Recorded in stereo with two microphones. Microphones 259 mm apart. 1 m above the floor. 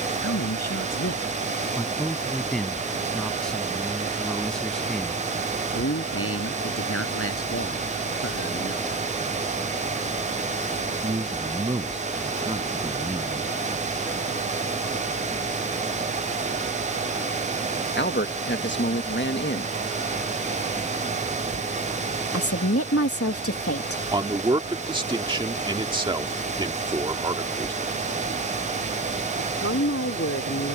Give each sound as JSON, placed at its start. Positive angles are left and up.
{"t": 0.2, "sound": "a man speaking", "side_deg": 80}
{"t": 1.8, "sound": "a man speaking", "side_deg": 5}
{"t": 5.8, "sound": "a man speaking", "side_deg": 60}
{"t": 11.0, "sound": "a man speaking", "side_deg": -20}
{"t": 18.0, "sound": "a man speaking", "side_deg": 45}
{"t": 22.3, "sound": "a woman speaking", "side_deg": 60}
{"t": 24.1, "sound": "a man speaking", "side_deg": -20}
{"t": 29.4, "sound": "a woman speaking", "side_deg": 60}